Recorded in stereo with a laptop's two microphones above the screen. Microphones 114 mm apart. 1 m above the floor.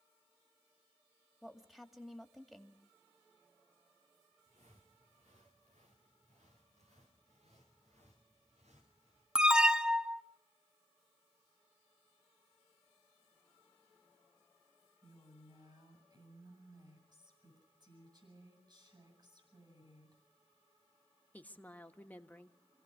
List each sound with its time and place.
1.4 s a woman speaking: centre (ahead or behind), 2.5 m
4.5 s footsteps: 75° right (ahead or behind), 4 m
9.3 s an alarm: 10° right (ahead or behind), 0.7 m
15.0 s a woman speaking: 40° right (ahead or behind), 7.5 m
21.3 s a woman speaking: 15° left (ahead or behind), 1.5 m